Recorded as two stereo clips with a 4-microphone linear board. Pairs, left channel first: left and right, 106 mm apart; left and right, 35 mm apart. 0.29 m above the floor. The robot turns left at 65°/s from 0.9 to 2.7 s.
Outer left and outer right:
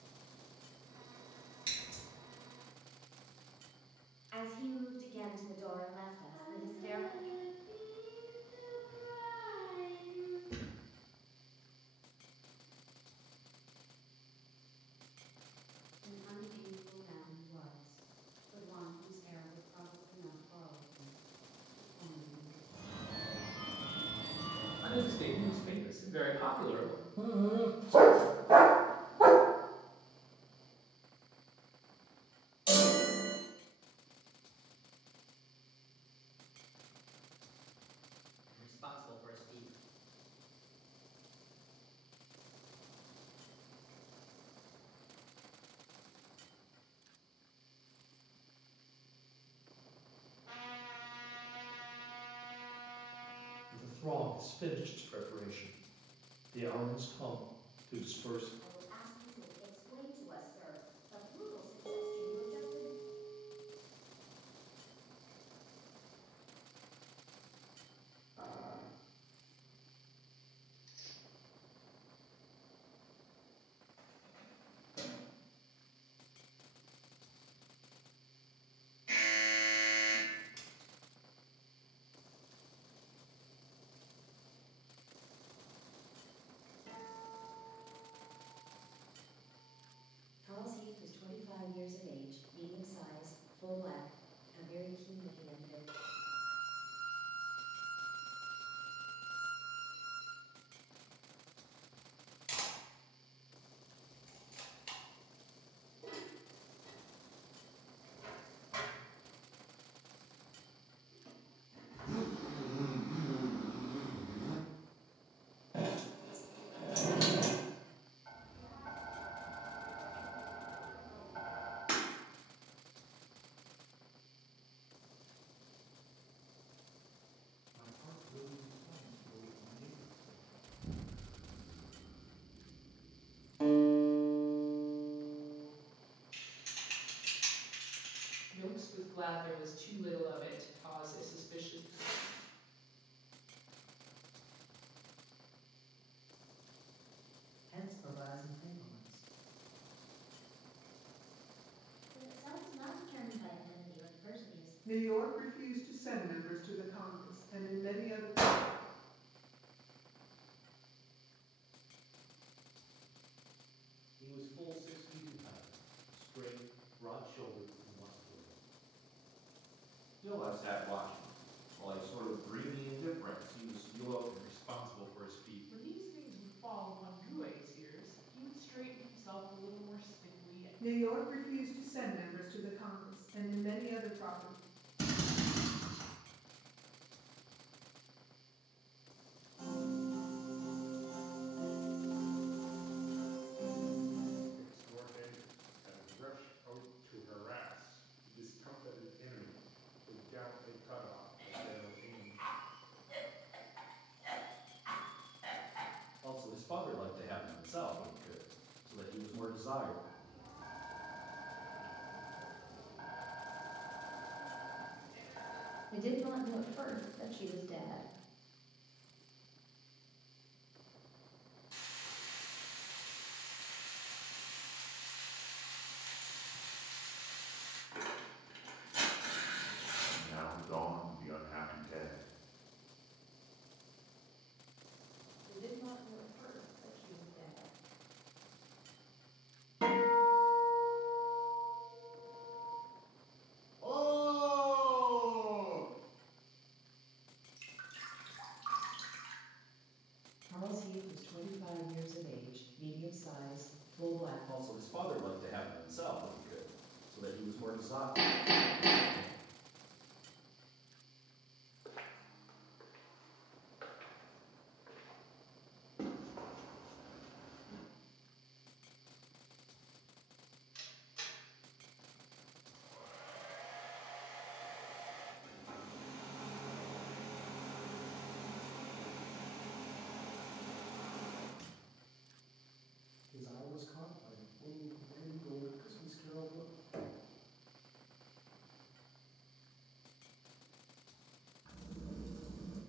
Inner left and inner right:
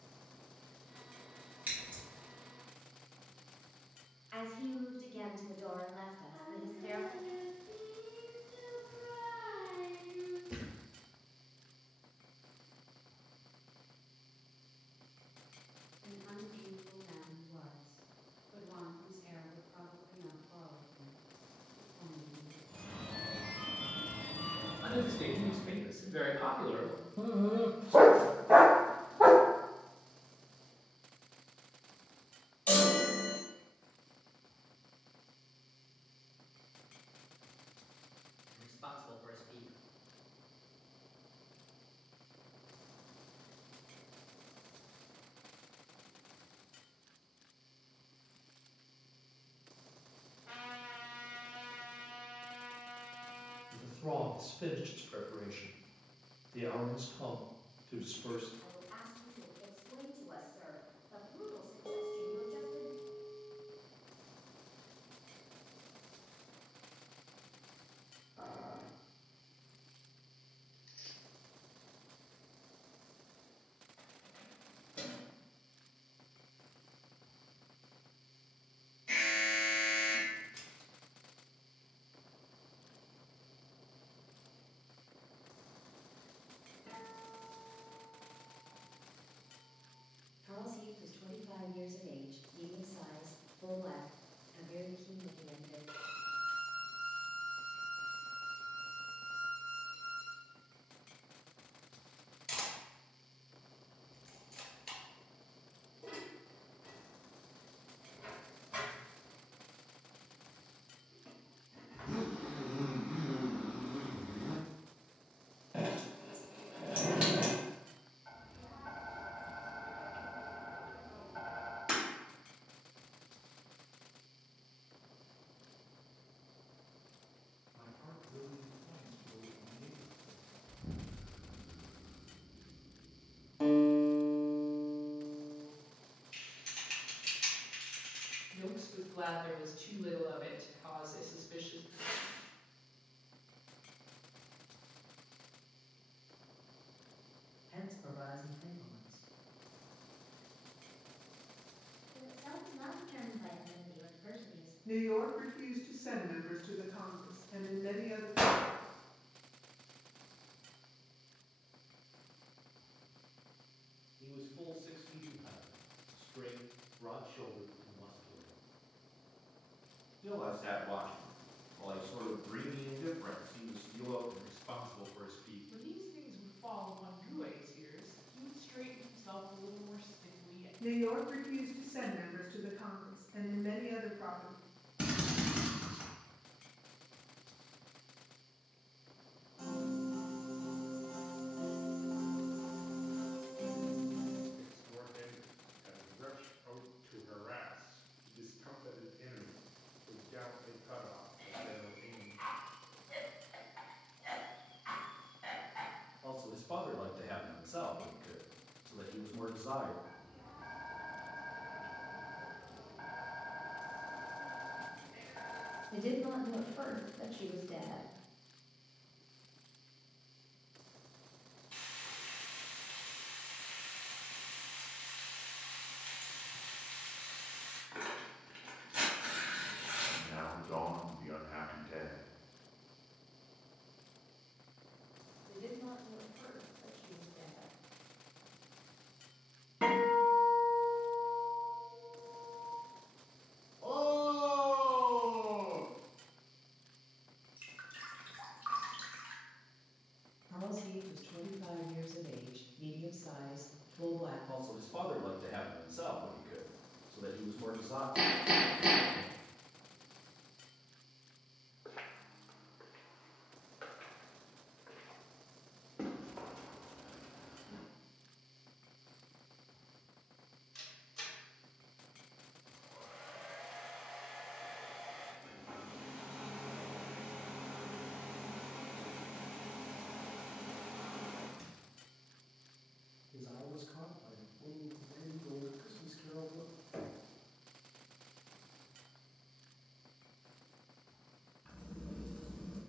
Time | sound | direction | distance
1.7 | scissors | 55° right (ahead or behind) | 1.9 m
4.3 | a woman speaking | 5° left (ahead or behind) | 1.2 m
6.3 | singing | 35° right (ahead or behind) | 1.4 m
10.5 | a thud | 25° right (ahead or behind) | 0.9 m
16.0 | a woman speaking | 30° right (ahead or behind) | 1.5 m
22.7 | a phone ringing | 35° left (ahead or behind) | 0.9 m
24.8 | a woman speaking | 15° right (ahead or behind) | 1.7 m
27.2 | a dog barking | 45° right (ahead or behind) | 0.6 m
32.7 | a chime | 45° left (ahead or behind) | 0.7 m
38.5 | a man speaking | 20° left (ahead or behind) | 0.9 m
50.5 | a trumpet | 45° right (ahead or behind) | 0.7 m
53.7 | a man speaking | 20° right (ahead or behind) | 0.9 m
58.6 | a woman speaking | 5° right (ahead or behind) | 1.5 m
61.9 | a bell | 15° left (ahead or behind) | 0.5 m
68.4 | boiling | 25° right (ahead or behind) | 1.2 m
70.7 | tearing paper | 35° left (ahead or behind) | 1.0 m
74.0 | keys jangling | 35° left (ahead or behind) | 0.7 m
79.1 | an alarm | 10° left (ahead or behind) | 1.4 m
80.6 | a splash | 5° left (ahead or behind) | 0.9 m
86.9 | a guitar | 10° left (ahead or behind) | 1.9 m
90.4 | a woman speaking | 5° right (ahead or behind) | 1.8 m
95.9 | a violin | 45° right (ahead or behind) | 0.7 m
102.5 | a camera shutter | 10° left (ahead or behind) | 0.9 m
106.0 | dishes clattering | 35° right (ahead or behind) | 1.5 m
111.9 | a zipper | 30° right (ahead or behind) | 1.4 m
115.7 | dripping | 40° right (ahead or behind) | 1.9 m
118.2 | tapping | 5° right (ahead or behind) | 2.0 m
121.9 | breaking glass | 15° right (ahead or behind) | 1.8 m
127.7 | a man speaking | 40° right (ahead or behind) | 1.3 m
130.7 | an explosion | 25° right (ahead or behind) | 0.6 m
133.6 | a guitar | 5° left (ahead or behind) | 0.7 m
136.3 | typing on a keyboard | 5° left (ahead or behind) | 1.5 m
138.5 | a woman speaking | 45° right (ahead or behind) | 1.5 m
141.9 | a whoosh | 40° left (ahead or behind) | 1.0 m
147.7 | a man speaking | 20° left (ahead or behind) | 1.1 m
152.1 | a woman speaking | 35° right (ahead or behind) | 1.9 m
154.8 | a woman speaking | 20° left (ahead or behind) | 1.2 m
158.4 | an explosion | 35° right (ahead or behind) | 1.3 m
164.2 | a man speaking | 40° right (ahead or behind) | 1.1 m
170.2 | a man speaking | 30° left (ahead or behind) | 1.3 m
174.3 | a man speaking | 5° right (ahead or behind) | 1.4 m
175.7 | a woman speaking | 10° left (ahead or behind) | 1.5 m
180.8 | a woman speaking | 50° right (ahead or behind) | 1.4 m
185.0 | a drill | 35° right (ahead or behind) | 0.9 m
189.6 | a piano | 10° right (ahead or behind) | 0.9 m
194.6 | a man speaking | 30° right (ahead or behind) | 1.8 m
201.4 | a cough | 25° left (ahead or behind) | 1.3 m
206.2 | a man speaking | 20° right (ahead or behind) | 0.9 m
210.0 | tapping | 40° right (ahead or behind) | 1.2 m
215.9 | a woman speaking | 5° left (ahead or behind) | 1.0 m
221.7 | frying | 40° left (ahead or behind) | 1.1 m
227.9 | tearing paper | 35° right (ahead or behind) | 0.9 m
230.0 | a man speaking | 25° left (ahead or behind) | 0.9 m
235.5 | a woman speaking | 20° left (ahead or behind) | 1.2 m
239.8 | a guitar | 50° right (ahead or behind) | 1.7 m
243.8 | a shout | 15° right (ahead or behind) | 1.9 m
247.6 | dripping | 70° right (ahead or behind) | 0.7 m
250.5 | a woman speaking | 10° left (ahead or behind) | 1.9 m
254.5 | a man speaking | 35° right (ahead or behind) | 1.8 m
258.1 | hammering | 20° right (ahead or behind) | 0.7 m
261.9 | footsteps | 30° left (ahead or behind) | 0.6 m
266.0 | running footsteps | 40° right (ahead or behind) | 1.5 m
270.8 | a camera shutter | 10° left (ahead or behind) | 0.9 m
272.7 | a hair dryer | 15° right (ahead or behind) | 0.7 m
275.4 | a hair dryer | 35° right (ahead or behind) | 1.2 m
281.6 | a squeak | 5° right (ahead or behind) | 0.7 m
283.3 | a man speaking | 15° left (ahead or behind) | 1.2 m
286.9 | knocking | 5° right (ahead or behind) | 0.7 m
291.6 | a crack | 35° left (ahead or behind) | 0.8 m